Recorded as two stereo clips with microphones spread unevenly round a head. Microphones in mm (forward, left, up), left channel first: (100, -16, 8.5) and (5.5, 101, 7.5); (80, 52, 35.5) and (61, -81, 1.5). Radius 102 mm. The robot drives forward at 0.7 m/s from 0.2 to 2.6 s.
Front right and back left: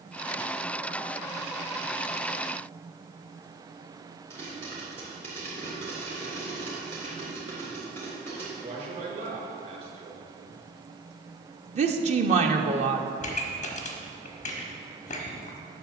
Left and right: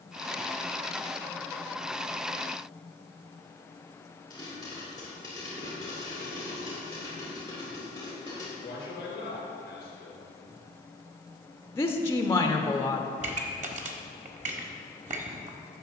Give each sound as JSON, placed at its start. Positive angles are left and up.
{"t": 4.3, "sound": "a pop", "azimuth_deg": -170, "distance_m": 2.5}
{"t": 8.6, "sound": "a man speaking", "azimuth_deg": 110, "distance_m": 2.5}
{"t": 11.8, "sound": "a woman speaking", "azimuth_deg": 165, "distance_m": 0.6}
{"t": 13.2, "sound": "a pop", "azimuth_deg": -75, "distance_m": 1.0}